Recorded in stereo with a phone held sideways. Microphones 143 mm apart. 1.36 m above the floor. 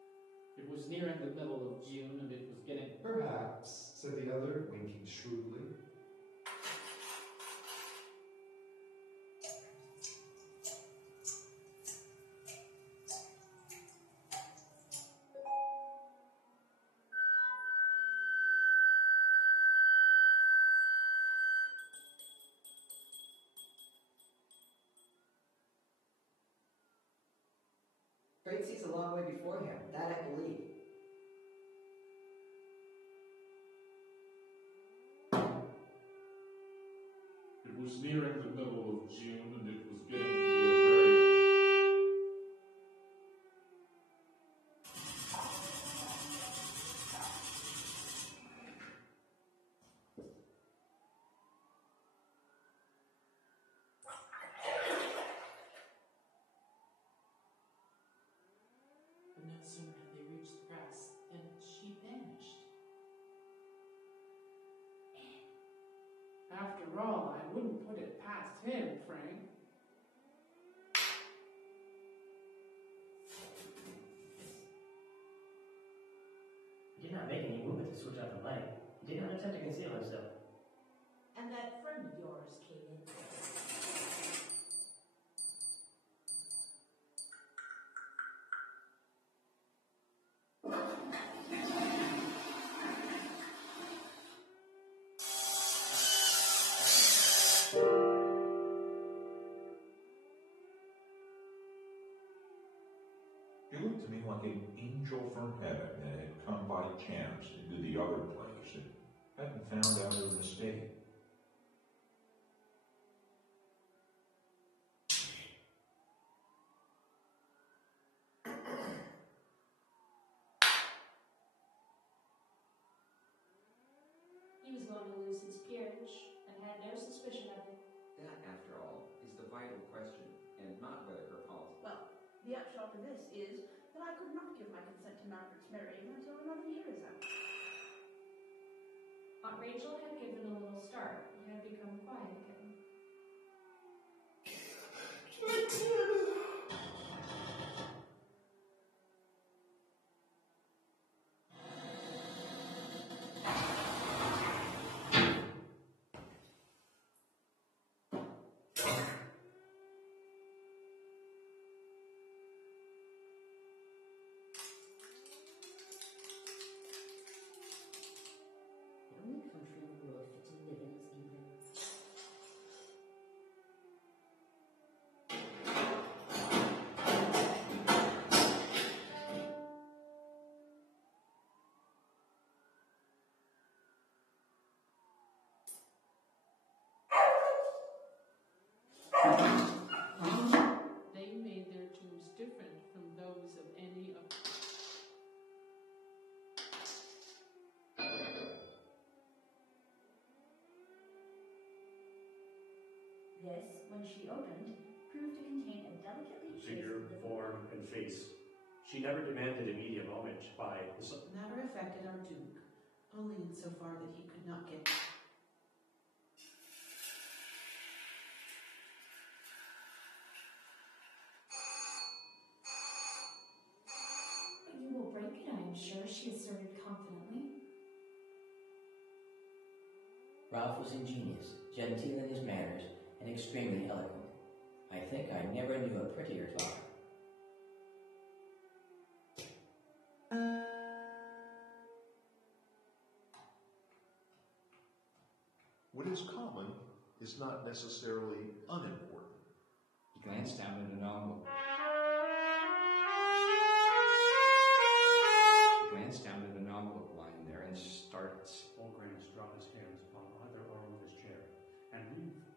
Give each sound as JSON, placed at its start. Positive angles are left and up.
{"t": 0.6, "sound": "a man speaking", "side_deg": -25, "distance_m": 1.6}
{"t": 3.0, "sound": "a man speaking", "side_deg": -55, "distance_m": 1.4}
{"t": 6.5, "sound": "cutlery clinking", "side_deg": -10, "distance_m": 1.9}
{"t": 9.4, "sound": "dripping", "side_deg": 60, "distance_m": 0.7}
{"t": 15.3, "sound": "a ringtone", "side_deg": -15, "distance_m": 1.5}
{"t": 17.1, "sound": "a flute", "side_deg": 5, "distance_m": 1.7}
{"t": 21.8, "sound": "a bell", "side_deg": -30, "distance_m": 0.7}
{"t": 28.4, "sound": "a woman speaking", "side_deg": -45, "distance_m": 1.4}
{"t": 35.3, "sound": "a thud", "side_deg": -30, "distance_m": 0.7}
{"t": 37.6, "sound": "a man speaking", "side_deg": -35, "distance_m": 1.8}
{"t": 40.1, "sound": "a violin", "side_deg": -15, "distance_m": 1.7}
{"t": 44.8, "sound": "cutlery clinking", "side_deg": -20, "distance_m": 1.1}
{"t": 49.8, "sound": "writing", "side_deg": 30, "distance_m": 1.3}
{"t": 54.0, "sound": "a splash", "side_deg": 10, "distance_m": 1.2}
{"t": 59.4, "sound": "a woman speaking", "side_deg": -55, "distance_m": 1.5}
{"t": 65.1, "sound": "whispering", "side_deg": -60, "distance_m": 1.2}
{"t": 66.5, "sound": "a woman speaking", "side_deg": -20, "distance_m": 1.2}
{"t": 71.0, "sound": "a clap", "side_deg": 15, "distance_m": 0.8}
{"t": 73.0, "sound": "tape being pulled", "side_deg": -10, "distance_m": 1.5}
{"t": 77.0, "sound": "a man speaking", "side_deg": -25, "distance_m": 2.0}
{"t": 81.3, "sound": "a woman speaking", "side_deg": -60, "distance_m": 1.3}
{"t": 83.1, "sound": "a bird", "side_deg": -40, "distance_m": 1.2}
{"t": 84.5, "sound": "an alarm", "side_deg": 20, "distance_m": 0.6}
{"t": 87.3, "sound": "tapping", "side_deg": -35, "distance_m": 0.6}
{"t": 90.6, "sound": "a toilet flushing", "side_deg": -25, "distance_m": 1.7}
{"t": 95.2, "sound": "a drill", "side_deg": 25, "distance_m": 0.6}
{"t": 97.7, "sound": "a piano", "side_deg": 40, "distance_m": 0.5}
{"t": 103.7, "sound": "a man speaking", "side_deg": -25, "distance_m": 1.2}
{"t": 109.8, "sound": "a clink", "side_deg": 25, "distance_m": 0.6}
{"t": 115.1, "sound": "frying", "side_deg": 45, "distance_m": 1.6}
{"t": 118.4, "sound": "throat clearing", "side_deg": -10, "distance_m": 0.7}
{"t": 120.6, "sound": "a clap", "side_deg": 5, "distance_m": 0.5}
{"t": 124.6, "sound": "a woman speaking", "side_deg": -40, "distance_m": 1.2}
{"t": 128.2, "sound": "a man speaking", "side_deg": 10, "distance_m": 1.2}
{"t": 131.8, "sound": "a woman speaking", "side_deg": -15, "distance_m": 1.2}
{"t": 137.2, "sound": "a clink", "side_deg": 35, "distance_m": 1.4}
{"t": 139.4, "sound": "a woman speaking", "side_deg": 5, "distance_m": 1.5}
{"t": 144.4, "sound": "a sneeze", "side_deg": 60, "distance_m": 1.1}
{"t": 146.7, "sound": "a cupboard door", "side_deg": 45, "distance_m": 1.8}
{"t": 151.5, "sound": "a cupboard door", "side_deg": -35, "distance_m": 1.3}
{"t": 153.4, "sound": "a sliding door", "side_deg": 55, "distance_m": 1.2}
{"t": 156.1, "sound": "a splash", "side_deg": -75, "distance_m": 1.0}
{"t": 158.1, "sound": "a thud", "side_deg": -15, "distance_m": 1.5}
{"t": 164.5, "sound": "crushing", "side_deg": -10, "distance_m": 0.8}
{"t": 169.1, "sound": "a woman speaking", "side_deg": 70, "distance_m": 0.5}
{"t": 171.6, "sound": "keys jangling", "side_deg": -40, "distance_m": 0.8}
{"t": 175.3, "sound": "a door slam", "side_deg": -25, "distance_m": 2.0}
{"t": 179.1, "sound": "a guitar", "side_deg": -35, "distance_m": 0.9}
{"t": 185.7, "sound": "keys jangling", "side_deg": -5, "distance_m": 0.8}
{"t": 187.1, "sound": "a dog barking", "side_deg": -15, "distance_m": 0.9}
{"t": 189.2, "sound": "chopping", "side_deg": -40, "distance_m": 0.8}
{"t": 191.1, "sound": "a woman speaking", "side_deg": -5, "distance_m": 0.9}
{"t": 194.3, "sound": "a dropped coin", "side_deg": 30, "distance_m": 1.0}
{"t": 198.0, "sound": "a bell", "side_deg": 20, "distance_m": 1.1}
{"t": 203.4, "sound": "a woman speaking", "side_deg": 5, "distance_m": 1.9}
{"t": 206.5, "sound": "a man speaking", "side_deg": 20, "distance_m": 0.9}
{"t": 211.2, "sound": "a woman speaking", "side_deg": -5, "distance_m": 1.5}
{"t": 214.9, "sound": "a clap", "side_deg": -15, "distance_m": 0.8}
{"t": 216.4, "sound": "frying", "side_deg": 15, "distance_m": 1.5}
{"t": 221.5, "sound": "a doorbell", "side_deg": 5, "distance_m": 1.7}
{"t": 224.7, "sound": "a woman speaking", "side_deg": -65, "distance_m": 1.2}
{"t": 230.5, "sound": "a man speaking", "side_deg": 55, "distance_m": 0.9}
{"t": 236.6, "sound": "a finger snap", "side_deg": 35, "distance_m": 0.9}
{"t": 240.3, "sound": "a guitar", "side_deg": -15, "distance_m": 0.6}
{"t": 243.3, "sound": "typing on a keyboard", "side_deg": 15, "distance_m": 1.5}
{"t": 245.9, "sound": "a man speaking", "side_deg": 35, "distance_m": 0.5}
{"t": 250.2, "sound": "a man speaking", "side_deg": -45, "distance_m": 0.7}
{"t": 251.4, "sound": "a trumpet", "side_deg": -25, "distance_m": 1.5}
{"t": 255.8, "sound": "a man speaking", "side_deg": -5, "distance_m": 0.7}
{"t": 258.8, "sound": "a man speaking", "side_deg": 30, "distance_m": 0.6}